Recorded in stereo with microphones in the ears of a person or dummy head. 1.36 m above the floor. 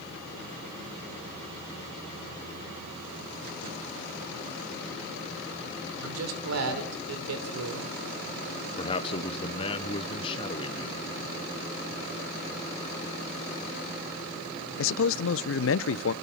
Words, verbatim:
I'm just glad it did get through. Perhaps it was the man who has been shadowing you. I suppose the most rudimentary form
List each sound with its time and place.
6.0 s a man speaking: 90° right, 4.5 m
8.8 s a man speaking: 30° left (ahead or behind), 0.9 m
14.8 s a man speaking: 65° left (ahead or behind), 0.9 m